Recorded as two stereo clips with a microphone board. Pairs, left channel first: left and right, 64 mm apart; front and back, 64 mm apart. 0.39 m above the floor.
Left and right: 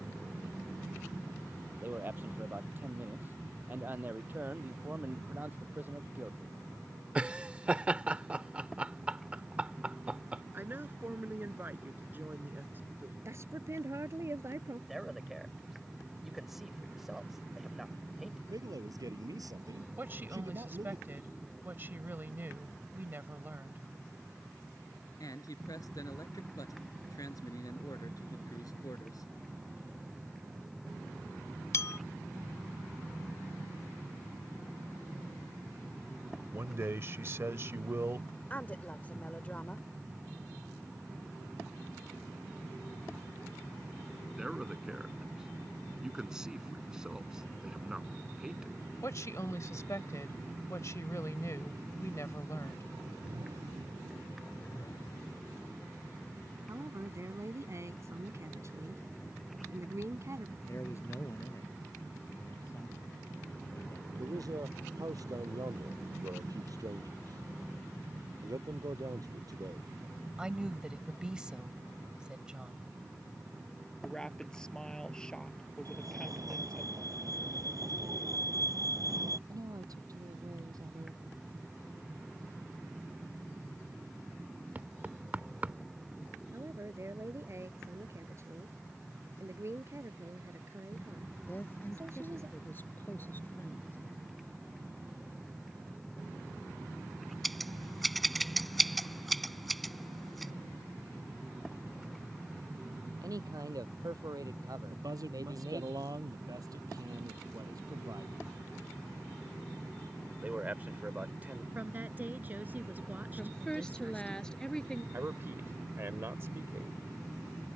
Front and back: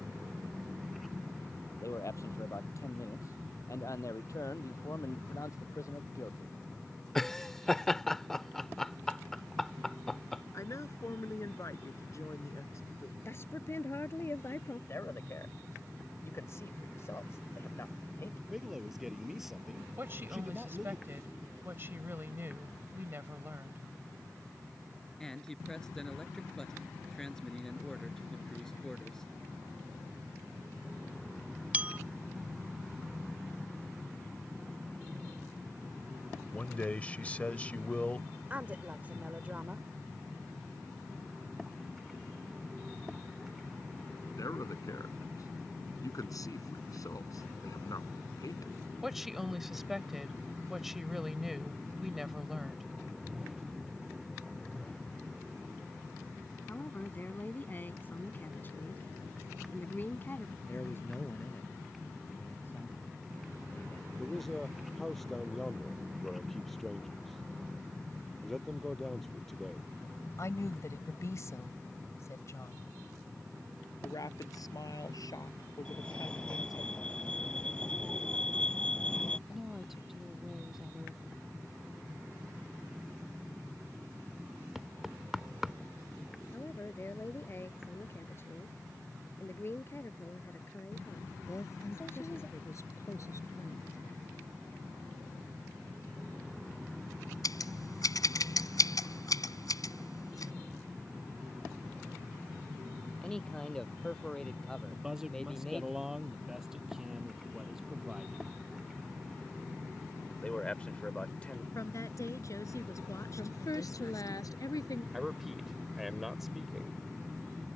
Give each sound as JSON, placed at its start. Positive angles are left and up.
{"t": 1.8, "sound": "a man speaking", "azimuth_deg": -35}
{"t": 7.2, "sound": "laughter", "azimuth_deg": -75}
{"t": 10.5, "sound": "a woman speaking", "azimuth_deg": -35}
{"t": 13.2, "sound": "a woman speaking", "azimuth_deg": -50}
{"t": 14.9, "sound": "a man speaking", "azimuth_deg": -5}
{"t": 18.5, "sound": "a man speaking", "azimuth_deg": -95}
{"t": 20.0, "sound": "a woman speaking", "azimuth_deg": -135}
{"t": 25.2, "sound": "a man speaking", "azimuth_deg": 80}
{"t": 31.7, "sound": "a bell", "azimuth_deg": 120}
{"t": 36.5, "sound": "a man speaking", "azimuth_deg": -60}
{"t": 38.5, "sound": "a woman speaking", "azimuth_deg": 135}
{"t": 44.4, "sound": "a man speaking", "azimuth_deg": -10}
{"t": 49.0, "sound": "a woman speaking", "azimuth_deg": 95}
{"t": 53.0, "sound": "a whoosh", "azimuth_deg": -90}
{"t": 54.4, "sound": "a whoosh", "azimuth_deg": 75}
{"t": 56.7, "sound": "a woman speaking", "azimuth_deg": -55}
{"t": 60.7, "sound": "a man speaking", "azimuth_deg": 50}
{"t": 64.1, "sound": "a man speaking", "azimuth_deg": -85}
{"t": 70.4, "sound": "a woman speaking", "azimuth_deg": -15}
{"t": 74.0, "sound": "a woman speaking", "azimuth_deg": 10}
{"t": 75.8, "sound": "a fire alarm", "azimuth_deg": -75}
{"t": 79.5, "sound": "a woman speaking", "azimuth_deg": -95}
{"t": 84.8, "sound": "knocking", "azimuth_deg": -95}
{"t": 86.5, "sound": "a woman speaking", "azimuth_deg": -50}
{"t": 91.5, "sound": "a woman speaking", "azimuth_deg": 35}
{"t": 97.4, "sound": "scissors", "azimuth_deg": 0}
{"t": 103.2, "sound": "a man speaking", "azimuth_deg": -80}
{"t": 104.9, "sound": "a man speaking", "azimuth_deg": -100}
{"t": 110.4, "sound": "a man speaking", "azimuth_deg": -55}
{"t": 111.8, "sound": "a woman speaking", "azimuth_deg": -30}
{"t": 113.4, "sound": "a woman speaking", "azimuth_deg": 15}
{"t": 115.1, "sound": "a man speaking", "azimuth_deg": -95}